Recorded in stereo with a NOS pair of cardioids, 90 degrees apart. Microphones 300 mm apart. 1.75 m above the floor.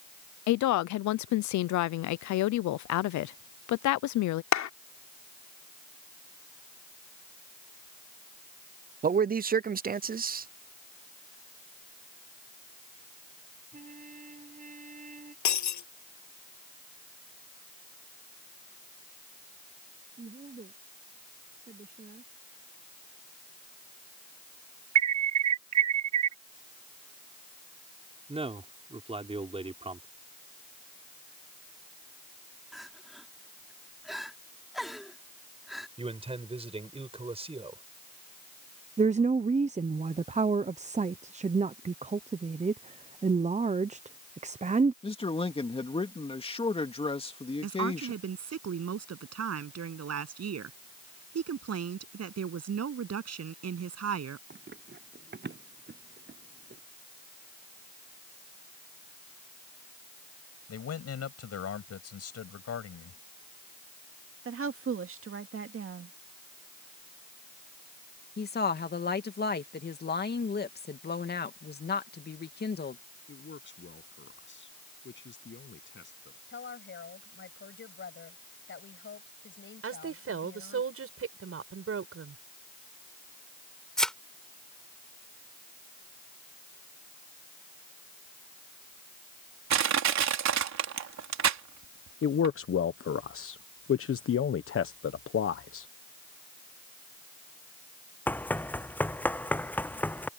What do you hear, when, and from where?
0.5 s a woman speaking: 70° left
4.5 s a clap: 60° left
9.0 s a man speaking: 30° right
13.7 s a trumpet: 25° right
15.4 s breaking glass: 65° left
20.2 s a woman speaking: 25° right
24.9 s an alarm: 60° right
28.3 s a man speaking: 20° right
32.7 s crying: straight ahead
36.0 s a man speaking: 20° right
39.0 s a woman speaking: 20° right
45.0 s a man speaking: 20° left
47.6 s a woman speaking: 55° right
54.5 s running footsteps: 35° right
60.7 s a man speaking: 50° left
64.5 s a woman speaking: 45° right
68.4 s a woman speaking: 30° left
73.3 s a man speaking: 35° left
76.5 s a woman speaking: 40° left
79.8 s a woman speaking: 45° right
84.0 s a thud: straight ahead
89.7 s crushing: 60° right
92.2 s a man speaking: 45° left
98.3 s running footsteps: 5° left